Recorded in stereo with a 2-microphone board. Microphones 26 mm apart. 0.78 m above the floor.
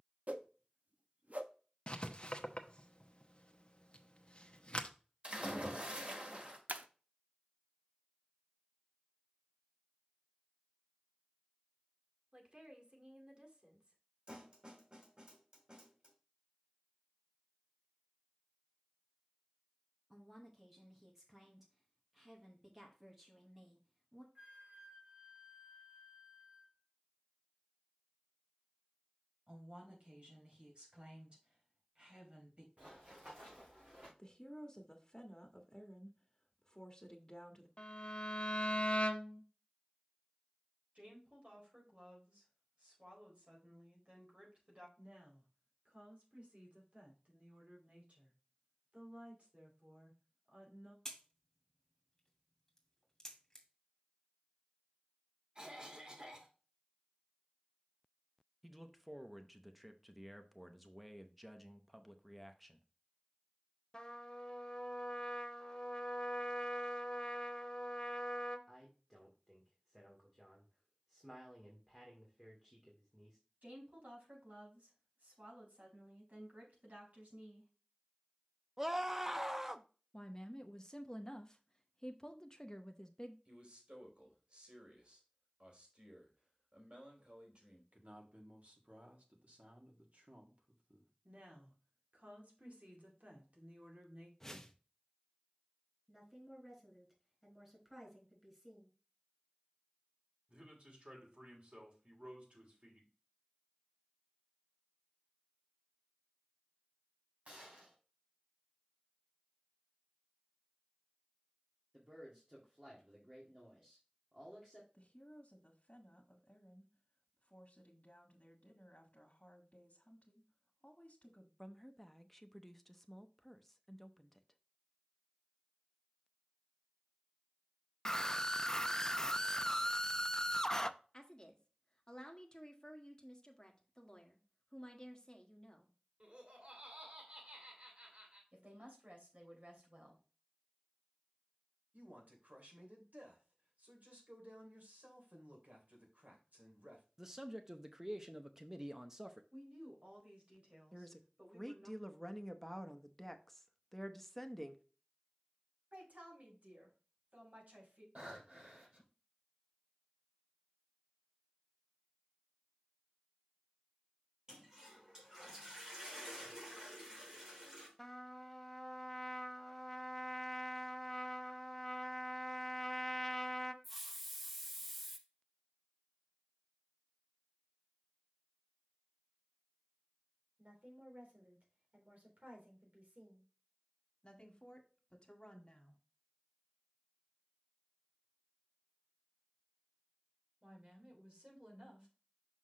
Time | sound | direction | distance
0.3 | a whoosh | 60° right (ahead or behind) | 0.7 m
1.9 | writing | 40° left (ahead or behind) | 0.8 m
5.2 | a splash | 50° right (ahead or behind) | 1.5 m
6.7 | breaking glass | 80° right | 0.6 m
12.3 | a woman speaking | 35° right (ahead or behind) | 1.8 m
14.3 | a snare drum | 40° right (ahead or behind) | 2.0 m
20.1 | a woman speaking | 10° right (ahead or behind) | 1.1 m
24.4 | a flute | 45° right (ahead or behind) | 2.5 m
29.5 | a woman speaking | 40° right (ahead or behind) | 3.5 m
32.8 | running footsteps | 50° right (ahead or behind) | 4 m
34.2 | a woman speaking | 25° left (ahead or behind) | 1.0 m
37.8 | a violin | 40° left (ahead or behind) | 0.7 m
41.0 | a woman speaking | 50° right (ahead or behind) | 4 m
45.0 | a woman speaking | 50° right (ahead or behind) | 3 m
51.0 | a crack | 15° left (ahead or behind) | 2 m
55.5 | a cough | 30° right (ahead or behind) | 1.8 m
58.6 | a man speaking | centre (ahead or behind) | 0.8 m
63.9 | a trumpet | 25° left (ahead or behind) | 0.9 m
68.7 | a man speaking | 15° right (ahead or behind) | 1.8 m
73.6 | a woman speaking | 70° right (ahead or behind) | 4.5 m
78.8 | a scream | 15° right (ahead or behind) | 0.6 m
80.1 | a woman speaking | 20° left (ahead or behind) | 0.6 m
83.5 | a man speaking | 45° right (ahead or behind) | 3.5 m
87.9 | a man speaking | 60° right (ahead or behind) | 1.8 m
91.2 | a woman speaking | 65° right (ahead or behind) | 2.5 m
94.4 | a whoosh | 15° left (ahead or behind) | 0.8 m
96.1 | a woman speaking | 10° right (ahead or behind) | 4.5 m
100.5 | a man speaking | 55° right (ahead or behind) | 3 m
107.5 | a gunshot | 50° right (ahead or behind) | 3.5 m
111.9 | a man speaking | 25° right (ahead or behind) | 2 m
114.9 | a woman speaking | 55° left (ahead or behind) | 1.5 m
121.6 | a woman speaking | 5° left (ahead or behind) | 0.7 m
128.1 | a scream | 20° left (ahead or behind) | 0.5 m
131.1 | a woman speaking | 25° left (ahead or behind) | 1.5 m
136.2 | laughter | 45° right (ahead or behind) | 2.5 m
138.5 | a woman speaking | 60° right (ahead or behind) | 3 m
141.9 | a man speaking | 80° right | 2.5 m
147.2 | a man speaking | 15° right (ahead or behind) | 0.5 m
149.5 | a woman speaking | 50° right (ahead or behind) | 4 m
150.9 | a woman speaking | 10° left (ahead or behind) | 0.8 m
155.9 | a woman speaking | 85° right | 4 m
158.2 | breathing | 55° right (ahead or behind) | 5 m
164.5 | a toilet flushing | 25° right (ahead or behind) | 3 m
168.0 | a trumpet | 10° left (ahead or behind) | 0.7 m
173.8 | a hiss | 5° right (ahead or behind) | 0.9 m
180.6 | a woman speaking | 70° right (ahead or behind) | 3 m
184.2 | a woman speaking | 35° left (ahead or behind) | 1.7 m
190.6 | a woman speaking | 45° right (ahead or behind) | 3 m